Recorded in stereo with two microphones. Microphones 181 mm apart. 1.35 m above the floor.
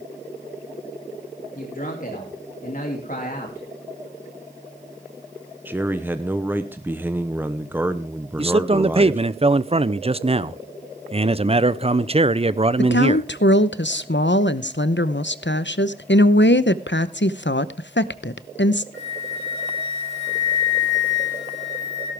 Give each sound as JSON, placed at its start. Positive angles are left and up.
{"t": 1.6, "sound": "a man speaking", "side_deg": 50, "distance_m": 2.5}
{"t": 5.7, "sound": "a man speaking", "side_deg": -10, "distance_m": 0.8}
{"t": 8.4, "sound": "a man speaking", "side_deg": -35, "distance_m": 0.6}
{"t": 12.8, "sound": "a woman speaking", "side_deg": 85, "distance_m": 0.9}
{"t": 18.9, "sound": "a flute", "side_deg": -85, "distance_m": 6.0}